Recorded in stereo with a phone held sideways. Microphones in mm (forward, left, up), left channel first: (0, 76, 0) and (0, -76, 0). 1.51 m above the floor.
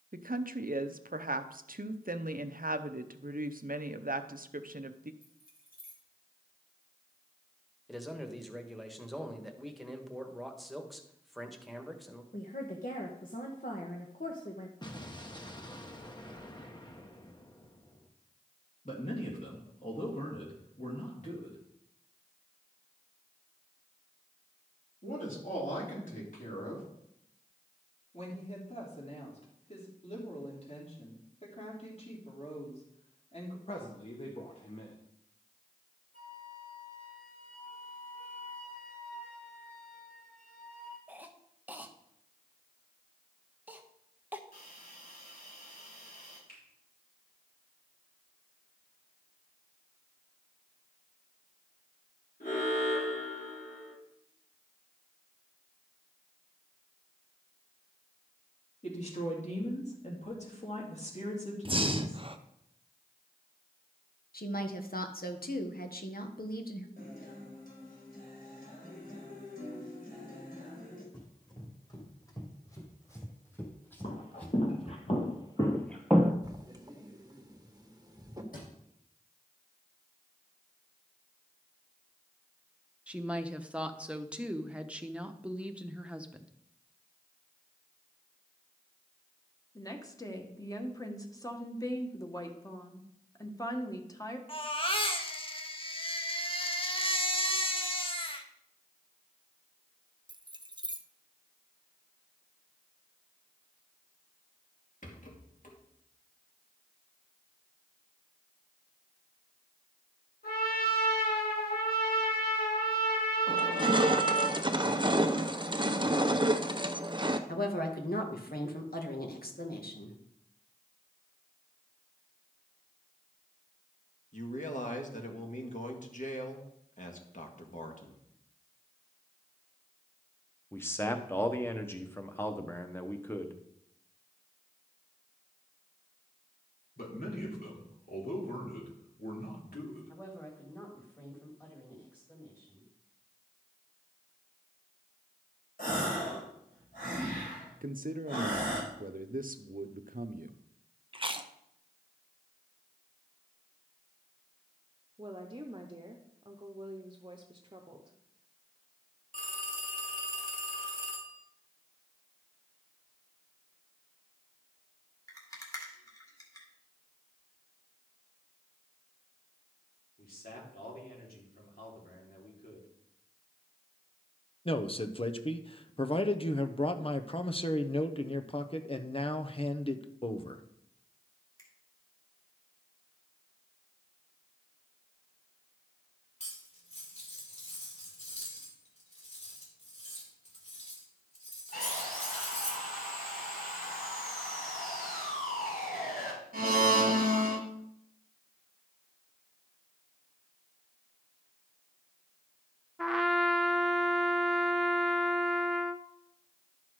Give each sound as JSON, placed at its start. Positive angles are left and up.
{"t": 0.1, "sound": "a woman speaking", "side_deg": -65, "distance_m": 0.7}
{"t": 5.2, "sound": "keys jangling", "side_deg": 70, "distance_m": 2.0}
{"t": 7.9, "sound": "a man speaking", "side_deg": 0, "distance_m": 1.3}
{"t": 12.3, "sound": "a woman speaking", "side_deg": 60, "distance_m": 1.2}
{"t": 14.8, "sound": "an explosion", "side_deg": 30, "distance_m": 1.1}
{"t": 18.9, "sound": "a man speaking", "side_deg": 50, "distance_m": 2.5}
{"t": 25.0, "sound": "a man speaking", "side_deg": 60, "distance_m": 4.0}
{"t": 28.1, "sound": "a woman speaking", "side_deg": 45, "distance_m": 3.5}
{"t": 33.7, "sound": "a man speaking", "side_deg": 40, "distance_m": 1.3}
{"t": 36.1, "sound": "a flute", "side_deg": 65, "distance_m": 3.0}
{"t": 41.1, "sound": "a cough", "side_deg": -10, "distance_m": 1.2}
{"t": 44.5, "sound": "a hiss", "side_deg": 75, "distance_m": 5.5}
{"t": 46.5, "sound": "a finger snap", "side_deg": 85, "distance_m": 6.0}
{"t": 52.4, "sound": "an alarm", "side_deg": 70, "distance_m": 5.5}
{"t": 58.8, "sound": "a woman speaking", "side_deg": 45, "distance_m": 3.0}
{"t": 61.6, "sound": "breathing", "side_deg": -35, "distance_m": 0.7}
{"t": 64.3, "sound": "a woman speaking", "side_deg": 75, "distance_m": 1.2}
{"t": 67.0, "sound": "a guitar", "side_deg": 75, "distance_m": 3.5}
{"t": 71.1, "sound": "running footsteps", "side_deg": 30, "distance_m": 4.0}
{"t": 74.0, "sound": "footsteps", "side_deg": 55, "distance_m": 3.0}
{"t": 76.4, "sound": "writing", "side_deg": -25, "distance_m": 1.4}
{"t": 78.5, "sound": "a thud", "side_deg": 70, "distance_m": 5.5}
{"t": 83.1, "sound": "a woman speaking", "side_deg": -5, "distance_m": 0.9}
{"t": 89.8, "sound": "a woman speaking", "side_deg": 25, "distance_m": 1.4}
{"t": 94.5, "sound": "a baby crying", "side_deg": 35, "distance_m": 1.1}
{"t": 100.3, "sound": "keys jangling", "side_deg": -30, "distance_m": 0.6}
{"t": 105.0, "sound": "a rattle", "side_deg": 60, "distance_m": 2.0}
{"t": 110.4, "sound": "a trumpet", "side_deg": 75, "distance_m": 6.5}
{"t": 113.5, "sound": "crushing", "side_deg": -30, "distance_m": 0.6}
{"t": 117.5, "sound": "a woman speaking", "side_deg": 80, "distance_m": 1.8}
{"t": 124.3, "sound": "a man speaking", "side_deg": 55, "distance_m": 1.7}
{"t": 130.7, "sound": "a man speaking", "side_deg": 15, "distance_m": 1.0}
{"t": 137.0, "sound": "a man speaking", "side_deg": 85, "distance_m": 3.5}
{"t": 140.1, "sound": "a woman speaking", "side_deg": 15, "distance_m": 2.0}
{"t": 145.8, "sound": "a gasp", "side_deg": 75, "distance_m": 4.5}
{"t": 147.8, "sound": "a man speaking", "side_deg": -65, "distance_m": 0.7}
{"t": 151.1, "sound": "chewing", "side_deg": -35, "distance_m": 0.7}
{"t": 155.2, "sound": "a woman speaking", "side_deg": -30, "distance_m": 0.8}
{"t": 159.3, "sound": "a phone ringing", "side_deg": 65, "distance_m": 2.0}
{"t": 165.3, "sound": "a rattle", "side_deg": 20, "distance_m": 2.0}
{"t": 170.2, "sound": "a man speaking", "side_deg": 75, "distance_m": 3.0}
{"t": 174.7, "sound": "a man speaking", "side_deg": 35, "distance_m": 0.8}
{"t": 181.6, "sound": "a finger snap", "side_deg": 25, "distance_m": 3.0}
{"t": 186.4, "sound": "cutlery clinking", "side_deg": 50, "distance_m": 2.5}
{"t": 191.7, "sound": "sawing", "side_deg": 70, "distance_m": 3.5}
{"t": 196.5, "sound": "a blender", "side_deg": -65, "distance_m": 1.5}
{"t": 203.0, "sound": "a trumpet", "side_deg": 0, "distance_m": 0.8}